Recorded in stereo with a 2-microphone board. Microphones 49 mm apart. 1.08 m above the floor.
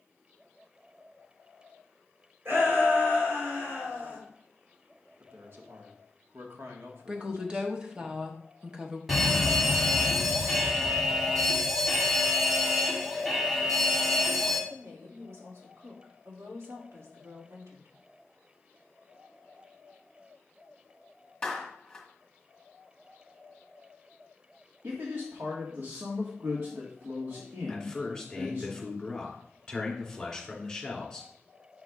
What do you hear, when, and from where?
2.5 s a shout: 55° right (ahead or behind), 4 m
5.2 s a man speaking: 55° right (ahead or behind), 1.4 m
7.1 s a woman speaking: 20° right (ahead or behind), 1.1 m
9.1 s a fire alarm: 5° right (ahead or behind), 1.4 m
14.7 s a woman speaking: 75° right (ahead or behind), 2 m
21.4 s a clap: 15° left (ahead or behind), 1.6 m
24.8 s a man speaking: 60° right (ahead or behind), 1.6 m
27.7 s a man speaking: 10° left (ahead or behind), 3 m